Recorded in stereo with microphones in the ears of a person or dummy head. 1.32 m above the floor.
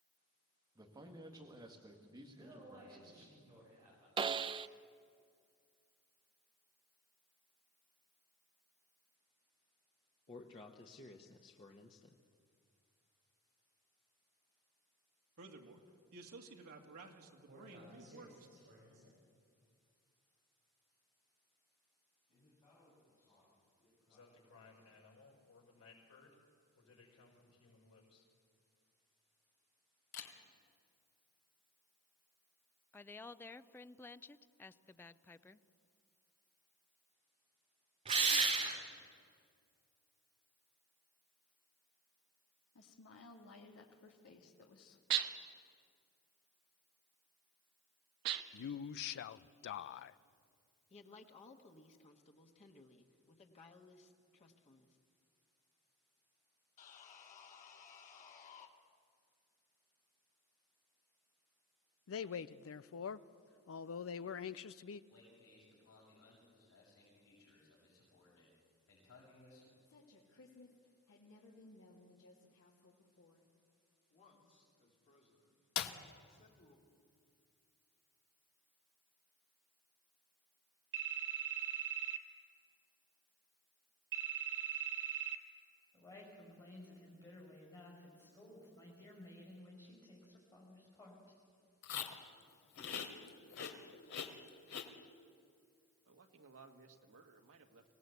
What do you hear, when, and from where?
0.8 s a man speaking: 15° right (ahead or behind), 2.0 m
2.2 s a man speaking: 15° right (ahead or behind), 7 m
4.2 s a snare drum: 35° right (ahead or behind), 0.6 m
10.3 s a man speaking: 25° left (ahead or behind), 1.2 m
15.4 s a man speaking: 80° right, 2 m
17.5 s a man speaking: 50° right (ahead or behind), 6 m
22.3 s a man speaking: 30° left (ahead or behind), 8 m
24.1 s a man speaking: 85° left, 6.5 m
30.1 s a camera shutter: 65° left (ahead or behind), 2 m
32.9 s a woman speaking: 10° left (ahead or behind), 0.6 m
38.0 s a drill: 30° right (ahead or behind), 2 m
42.8 s a woman speaking: 75° left (ahead or behind), 2 m
45.1 s dishes clattering: 50° right (ahead or behind), 0.8 m
48.5 s a man speaking: 65° left (ahead or behind), 0.7 m
50.9 s a man speaking: 35° left (ahead or behind), 1.6 m
56.8 s sawing: 40° left (ahead or behind), 2.5 m
62.1 s a man speaking: 65° left (ahead or behind), 0.7 m
65.1 s a man speaking: 75° left (ahead or behind), 7 m
69.8 s a woman speaking: 70° left (ahead or behind), 3 m
74.1 s a man speaking: 40° left (ahead or behind), 4 m
75.8 s a clap: 75° left (ahead or behind), 1.3 m
80.9 s a phone ringing: 75° right (ahead or behind), 2.5 m
85.9 s a woman speaking: 25° left (ahead or behind), 6 m
91.8 s chewing: 65° left (ahead or behind), 2 m
96.1 s a man speaking: 75° right (ahead or behind), 1.7 m